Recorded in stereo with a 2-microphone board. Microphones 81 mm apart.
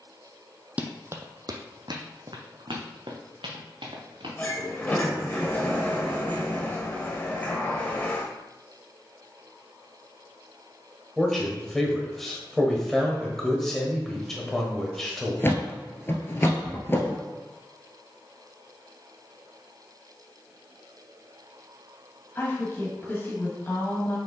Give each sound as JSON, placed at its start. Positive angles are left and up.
{"t": 0.8, "sound": "running footsteps", "side_deg": -15, "distance_m": 0.7}
{"t": 4.4, "sound": "a sliding door", "side_deg": 25, "distance_m": 1.1}
{"t": 11.2, "sound": "a man speaking", "side_deg": 5, "distance_m": 1.3}
{"t": 15.4, "sound": "a thud", "side_deg": 30, "distance_m": 1.3}
{"t": 22.4, "sound": "a woman speaking", "side_deg": 30, "distance_m": 2.0}